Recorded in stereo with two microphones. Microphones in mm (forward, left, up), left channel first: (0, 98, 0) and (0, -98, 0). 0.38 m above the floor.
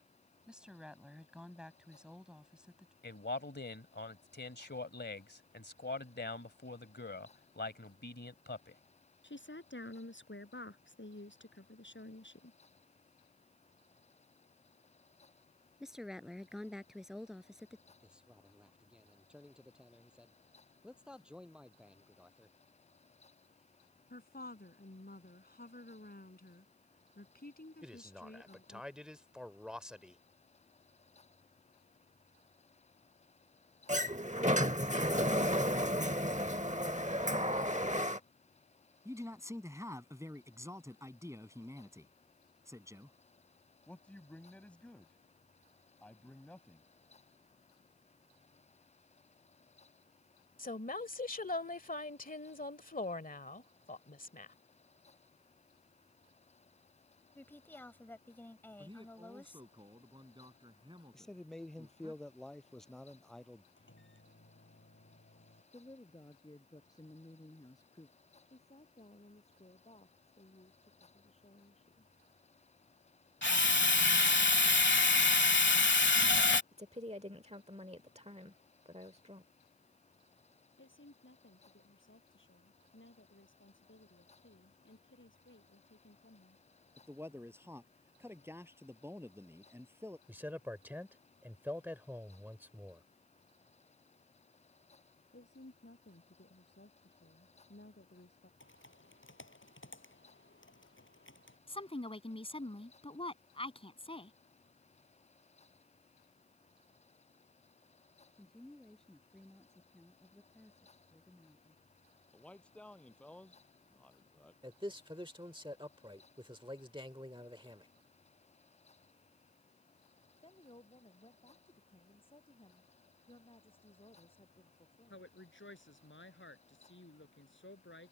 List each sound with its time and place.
0.5 s a woman speaking: 5° right (ahead or behind)
3.0 s a man speaking: 60° left (ahead or behind)
9.2 s a woman speaking: 75° left (ahead or behind)
15.8 s a woman speaking: centre (ahead or behind)
17.9 s a man speaking: 5° right (ahead or behind)
24.1 s a woman speaking: 50° left (ahead or behind)
27.8 s a man speaking: 5° right (ahead or behind)
33.9 s a sliding door: 40° right (ahead or behind)
39.0 s a man speaking: 15° right (ahead or behind)
43.9 s a man speaking: 5° left (ahead or behind)
50.6 s a woman speaking: 45° left (ahead or behind)
57.4 s a woman speaking: 10° left (ahead or behind)
58.8 s a man speaking: 25° right (ahead or behind)
61.1 s a man speaking: centre (ahead or behind)
63.8 s a microwave: 80° left
65.7 s a woman speaking: 20° left (ahead or behind)
68.5 s a woman speaking: 35° left (ahead or behind)
73.4 s a drill: 70° left (ahead or behind)
76.7 s a woman speaking: 35° right (ahead or behind)
80.8 s a woman speaking: 80° left
87.0 s a man speaking: 10° right (ahead or behind)
90.3 s a man speaking: 10° right (ahead or behind)
95.3 s a woman speaking: 65° left (ahead or behind)
98.6 s typing on a keyboard: 80° left
101.7 s a woman speaking: 30° left (ahead or behind)
108.4 s a woman speaking: 5° left (ahead or behind)
112.3 s a man speaking: 5° left (ahead or behind)
114.6 s a man speaking: 25° right (ahead or behind)
120.4 s a woman speaking: 30° left (ahead or behind)
125.1 s a woman speaking: 80° left